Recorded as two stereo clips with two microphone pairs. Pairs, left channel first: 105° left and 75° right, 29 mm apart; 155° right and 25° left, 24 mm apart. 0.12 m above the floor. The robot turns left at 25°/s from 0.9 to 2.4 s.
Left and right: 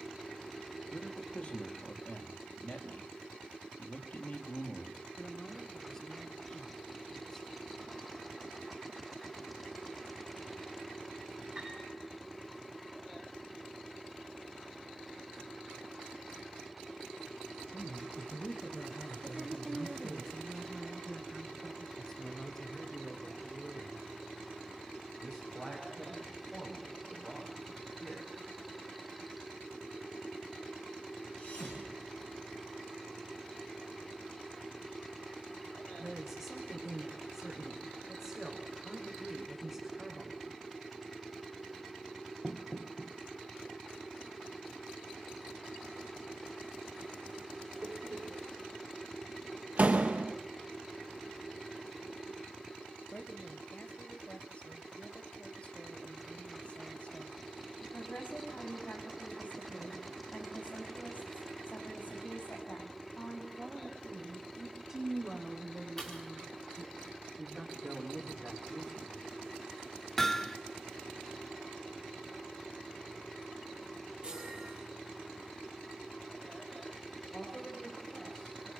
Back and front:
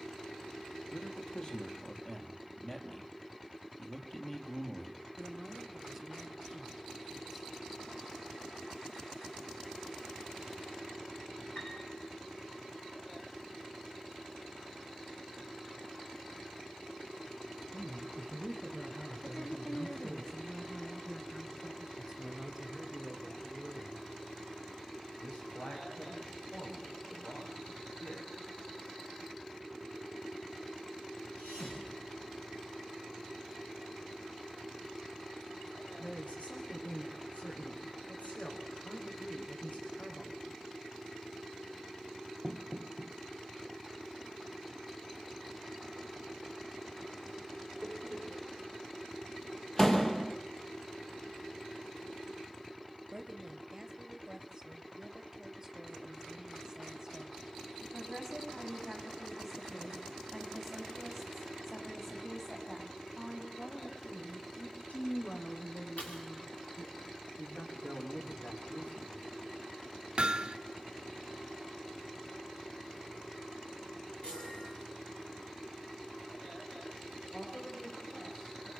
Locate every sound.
0.9 s a man speaking: 170° left, 3 m; by 5.0 s 130° left, 3 m
5.2 s a man speaking: 70° left, 1.6 m
11.6 s a piano: 135° right, 7 m
17.7 s a man speaking: 95° left, 3 m
19.2 s a woman speaking: 150° right, 1.9 m
22.0 s a man speaking: 70° left, 1.7 m
25.2 s a man speaking: 175° right, 9 m
31.4 s a thud: 165° left, 9 m
36.0 s a woman speaking: 155° right, 7 m
42.4 s knocking: 150° left, 2.0 m
47.8 s a door slam: 85° right, 2.0 m
53.1 s a woman speaking: 90° left, 2 m
57.8 s a woman speaking: 115° left, 7 m
63.6 s a woman speaking: 145° right, 6 m
66.0 s a pop: 175° right, 5 m
67.4 s a man speaking: 135° right, 8.5 m
70.2 s hammering: 35° left, 0.9 m
74.2 s a chime: 120° right, 5 m
77.3 s a woman speaking: 165° left, 9.5 m